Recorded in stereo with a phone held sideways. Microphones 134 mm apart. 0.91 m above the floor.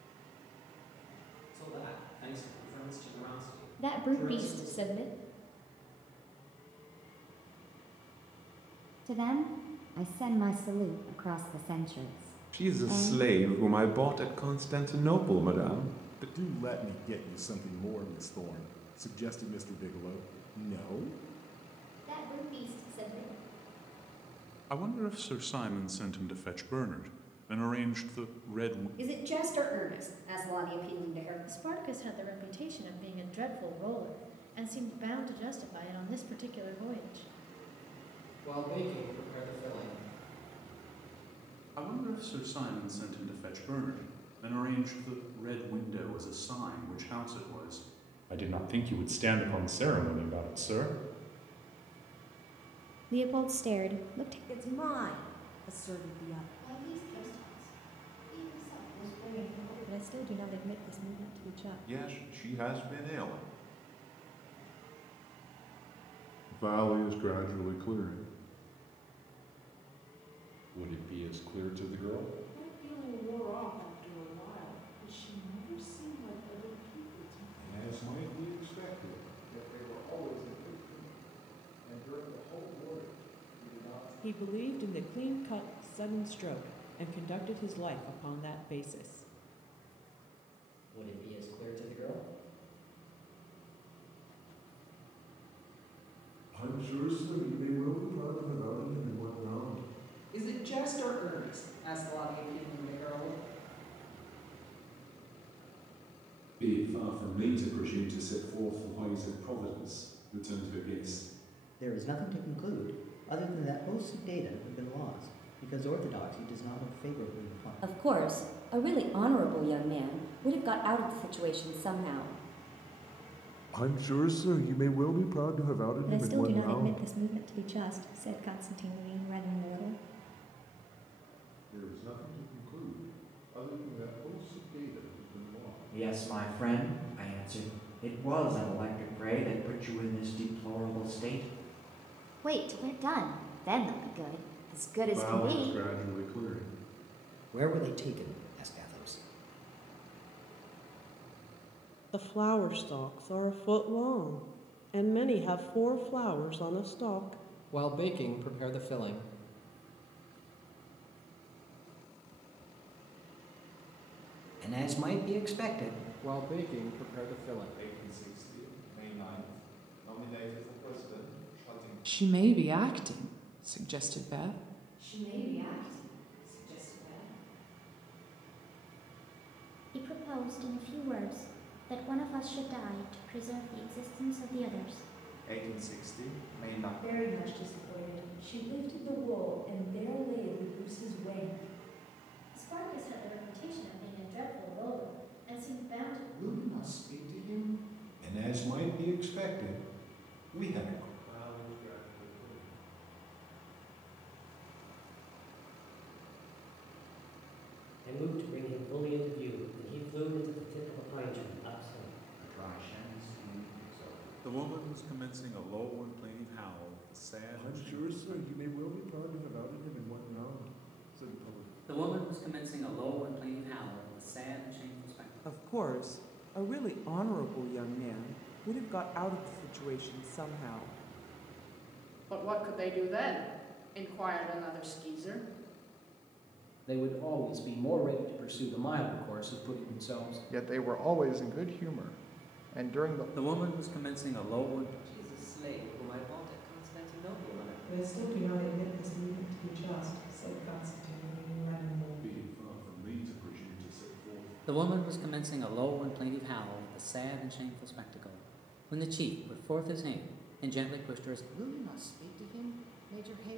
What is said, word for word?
So that, thanks to confirms generosity. That brute beast, submit. To them, I send my salute across the centuries. She is a and slave whom I bought at Constantinople, madame. But do let me get you something more, Miss Thorne, suggested Mister Bigelow. No? That brute beast, submit. I wonder if Sir Simon sent him to fetch Bernard and arranged the red... Is it jest or earnest? Asked Lottie, appealing to her. Spartacus had the reputation of being a dreadful roller, and seemed bound to justify it on this particular voyage. While baking, prepare the filling. I wonder if Sir Simon sent him to fetch Bernard and arranged the red window as a sign which house it was. I did not think you would stand upon ceremony about it, sir. Leopold stared, looked... It's mine, asserted the other. Why these crystals? He himself was bringing them over. But I still do not admit this movement to be just. Yes, she has been ill. The valley is gradually clearing. Would it be as clear to the girl? That feeling wore off after a while, but she never seemed like other people to me. As might be expected. Yet they were always a good people. And during the whole voyage, he did not... He believed in the clean-cut, sudden stroke, and conducted his life upon that basis. Would it be as clear to the girl? I'm sure Slimmy may well be proud of it out in what round. Is it jest or earnest? Asked Lottie, appealing to the girl. Be it far from me to presume to set forth the ways of Providence, returned her guest. There is nothing to conclude, other than that hosts of data have been lost, because orthodoxy does not look favorably upon it. Of course, a really honorable young man would have got out of the situation somehow. I'm sure, sir, you may well be proud to have outed him in one round. But I still do not admit this movement to be just, said Constantine Louis, reddening a little. There is nothing to conclude, other than that host of data has been lost. Yes, my friend, I answered. It was an electric ray that put you in this deplorable state. Wait till they're done. Then they'll be good. As good as can be. Gradually clearing. Where were they taken? Asked Athos. The flower stalks are a foot long, and many have four flowers on a stalk. While baking, prepare the filling. And as might be expected. While baking, prepare the filling. eighteen sixty, May ninth, nominated for president. She may be acting, suggested Beth. She may be acting, suggested Beth. He proposed in a few words that one of us should die to preserve the existence of the others. eighteen sixty, May ninth. Very much disappointed. She lifted the wool, and there lay the goose's wing. Spartacus had the reputation of being a dreadful roller, and seemed bound to... We must speak to him, and as might be expected, we had a... I moved to bring him fully into view, and he flew into the tip of a pine tree upstream. A dry shanty The woman was commencing a low and plaintive howl, sad. I'm sure, sir, you may well be proud to have outed him in one round, said the public. The woman was commencing a low and plaintive howl, a sad and shameful spectacle. Of course, a really honorable young man would have got out of the situation somehow. But what could they do then? Inquired another skeezer. They would always be more ready to pursue the milder course of putting themselves. Yet they were always in good humor. And during the... The woman was commencing a low one. She is a slave whom I bought at Constantinople. But I still do not admit this movement to be just, said Constantine, randomly. Being far from me to presume to set forth. The woman was commencing a low and plaintive howl with a sad and shameful spectacle, when the chief put forth his hand and gently pushed her aside. Will you not speak to him, Major Hay?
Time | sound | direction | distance
1.5 | a man speaking | 70° left (ahead or behind) | 5.5 m
3.8 | a woman speaking | 50° left (ahead or behind) | 1.0 m
9.1 | a woman speaking | 30° right (ahead or behind) | 0.5 m
12.5 | a man speaking | 15° right (ahead or behind) | 0.6 m
16.4 | a man speaking | 25° left (ahead or behind) | 0.7 m
22.0 | a woman speaking | 70° right (ahead or behind) | 2.5 m
24.7 | a man speaking | centre (ahead or behind) | 0.6 m
29.0 | a woman speaking | 60° right (ahead or behind) | 1.6 m
31.5 | a woman speaking | 75° right (ahead or behind) | 1.0 m
38.4 | a man speaking | 65° left (ahead or behind) | 3.5 m
41.8 | a man speaking | 30° right (ahead or behind) | 1.5 m
48.3 | a man speaking | 60° right (ahead or behind) | 1.1 m
53.1 | a woman speaking | 55° right (ahead or behind) | 0.6 m
54.5 | a woman speaking | 20° left (ahead or behind) | 0.8 m
56.6 | a woman speaking | 80° left | 5 m
59.9 | a woman speaking | 45° right (ahead or behind) | 0.9 m
61.9 | a man speaking | 10° right (ahead or behind) | 1.3 m
66.5 | a man speaking | 35° left (ahead or behind) | 0.6 m
70.7 | a man speaking | 55° right (ahead or behind) | 1.3 m
72.5 | a woman speaking | 50° left (ahead or behind) | 2.5 m
77.6 | a man speaking | 70° left (ahead or behind) | 1.6 m
79.5 | a man speaking | 75° left (ahead or behind) | 4.5 m
84.2 | a woman speaking | 70° left (ahead or behind) | 0.6 m
90.9 | a man speaking | 70° left (ahead or behind) | 3 m
96.5 | a man speaking | 65° right (ahead or behind) | 5.5 m
100.3 | a woman speaking | 45° left (ahead or behind) | 2.5 m
106.6 | a man speaking | 75° right (ahead or behind) | 5 m
111.8 | a man speaking | 70° left (ahead or behind) | 0.9 m
117.8 | a woman speaking | 40° right (ahead or behind) | 1.1 m
123.7 | a man speaking | 30° left (ahead or behind) | 0.5 m
126.1 | a woman speaking | 60° right (ahead or behind) | 0.9 m
131.7 | a man speaking | 45° right (ahead or behind) | 1.6 m
135.9 | a man speaking | 20° left (ahead or behind) | 1.7 m
142.4 | a woman speaking | 20° right (ahead or behind) | 0.9 m
145.1 | a man speaking | 15° left (ahead or behind) | 1.3 m
147.5 | a man speaking | 55° right (ahead or behind) | 0.9 m
152.1 | a woman speaking | 50° left (ahead or behind) | 0.5 m
157.7 | a man speaking | 50° left (ahead or behind) | 0.7 m
164.6 | a man speaking | centre (ahead or behind) | 1.4 m
166.2 | a man speaking | 20° right (ahead or behind) | 0.8 m
167.8 | a man speaking | 65° left (ahead or behind) | 3.5 m
172.1 | a woman speaking | 35° right (ahead or behind) | 0.7 m
175.0 | a woman speaking | 75° right (ahead or behind) | 3.5 m
179.9 | a woman speaking | 10° right (ahead or behind) | 1.0 m
185.5 | a man speaking | 25° left (ahead or behind) | 1.6 m
187.0 | a woman speaking | 75° left (ahead or behind) | 5 m
192.5 | a woman speaking | 85° right | 5.5 m
196.3 | a man speaking | 75° right (ahead or behind) | 3.5 m
198.2 | a man speaking | 65° right (ahead or behind) | 1.7 m
201.2 | a man speaking | 70° right (ahead or behind) | 3.5 m
208.1 | a man speaking | 75° left (ahead or behind) | 3 m
212.4 | a man speaking | 70° right (ahead or behind) | 2.5 m
214.4 | a man speaking | 20° right (ahead or behind) | 1.0 m
217.6 | a man speaking | 75° right (ahead or behind) | 1.1 m
221.9 | a man speaking | 15° right (ahead or behind) | 2 m
225.4 | a woman speaking | 20° left (ahead or behind) | 0.6 m
232.3 | a woman speaking | centre (ahead or behind) | 2 m
236.9 | a man speaking | 25° left (ahead or behind) | 1.4 m
240.5 | a man speaking | 5° right (ahead or behind) | 0.7 m
243.3 | a man speaking | 20° left (ahead or behind) | 0.8 m
245.1 | a man speaking | 30° right (ahead or behind) | 1.8 m
247.9 | a woman speaking | 70° left (ahead or behind) | 5 m
252.2 | a man speaking | 15° right (ahead or behind) | 1.7 m
254.7 | a man speaking | 35° right (ahead or behind) | 0.8 m
261.5 | a man speaking | 35° right (ahead or behind) | 1.0 m